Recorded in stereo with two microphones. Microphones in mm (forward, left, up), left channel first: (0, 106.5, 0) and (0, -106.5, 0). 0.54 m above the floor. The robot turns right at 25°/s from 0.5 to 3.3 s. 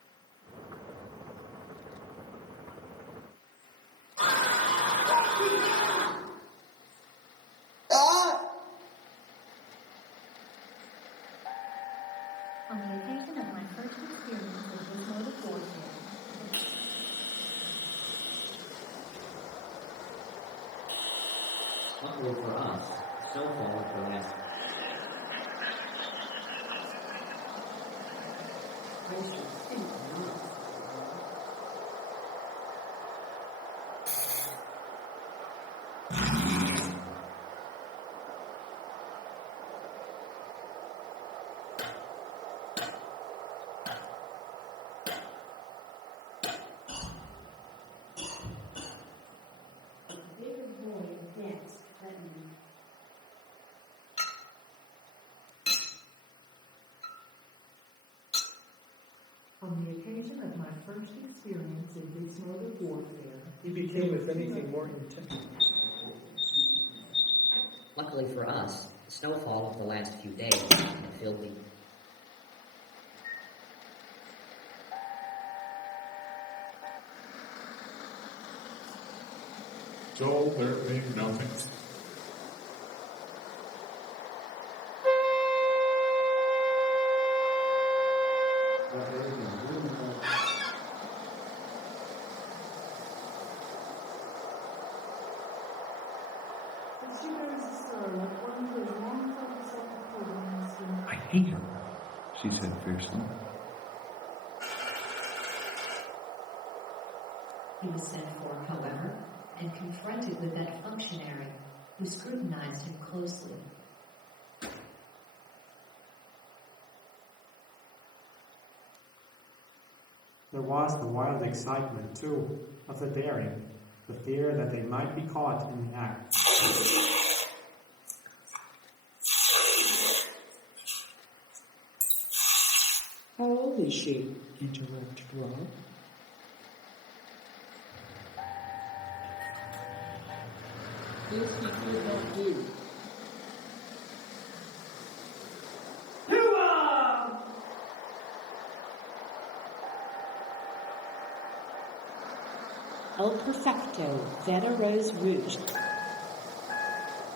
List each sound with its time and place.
4.2 s a scream: 35° right (ahead or behind), 2.0 m
7.9 s a scream: 15° right (ahead or behind), 0.8 m
12.7 s a woman speaking: 5° left (ahead or behind), 1.3 m
16.5 s a bell: 5° left (ahead or behind), 3 m
22.0 s a man speaking: 35° left (ahead or behind), 1.3 m
24.4 s laughter: 10° right (ahead or behind), 2.5 m
29.0 s a woman speaking: 50° left (ahead or behind), 2.5 m
34.1 s a hiss: 45° right (ahead or behind), 1.3 m
36.1 s a zipper: 55° right (ahead or behind), 3.5 m
41.8 s a clunk: 45° right (ahead or behind), 5 m
46.9 s a cough: 40° right (ahead or behind), 2.5 m
50.2 s a woman speaking: 10° left (ahead or behind), 4 m
54.2 s a clink: 30° left (ahead or behind), 0.7 m
59.6 s a woman speaking: 10° right (ahead or behind), 1.8 m
63.6 s a man speaking: 35° right (ahead or behind), 1.6 m
65.3 s a fire alarm: 35° right (ahead or behind), 5 m
68.0 s a man speaking: 45° left (ahead or behind), 1.3 m
70.5 s a door slam: 35° right (ahead or behind), 0.9 m
73.2 s a flute: 15° left (ahead or behind), 3.5 m
80.2 s a man speaking: 45° right (ahead or behind), 1.6 m
81.5 s cutlery clinking: 15° left (ahead or behind), 4 m
85.0 s a flute: 5° right (ahead or behind), 0.5 m
88.9 s a man speaking: 45° right (ahead or behind), 5 m
90.2 s a squeak: centre (ahead or behind), 1.3 m
97.0 s a woman speaking: 15° right (ahead or behind), 1.3 m
101.1 s a man speaking: 5° left (ahead or behind), 0.9 m
104.6 s a dropped coin: 10° left (ahead or behind), 5 m
107.8 s a woman speaking: 40° right (ahead or behind), 3.5 m
114.6 s a gunshot: 65° left (ahead or behind), 3.5 m
120.5 s a man speaking: 15° right (ahead or behind), 1.5 m
126.3 s tearing paper: 30° left (ahead or behind), 0.7 m
132.0 s keys jangling: 65° right (ahead or behind), 2 m
133.4 s a woman speaking: 30° left (ahead or behind), 0.9 m
137.9 s a microwave: 25° left (ahead or behind), 3 m
141.3 s a woman speaking: 20° right (ahead or behind), 0.8 m
146.3 s a shout: 30° left (ahead or behind), 4.5 m
153.2 s a woman speaking: 30° right (ahead or behind), 0.8 m
155.7 s a chime: 20° left (ahead or behind), 1.4 m